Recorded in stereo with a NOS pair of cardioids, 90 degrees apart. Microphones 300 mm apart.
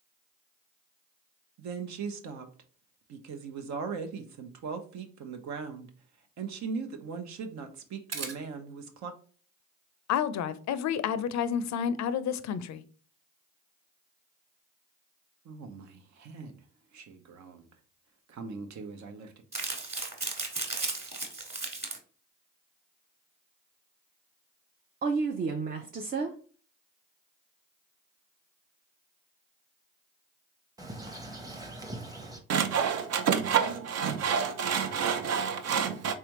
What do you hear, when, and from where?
1.6 s a woman speaking: 65° right, 0.8 m
8.1 s a camera shutter: 55° right, 1.3 m
10.1 s a woman speaking: 65° left, 0.5 m
15.4 s a man speaking: 65° right, 0.9 m
19.5 s crumpling: 25° right, 1.5 m
25.0 s a woman speaking: 35° right, 0.5 m
30.8 s a bird: 15° right, 0.9 m
32.5 s sawing: 60° right, 0.6 m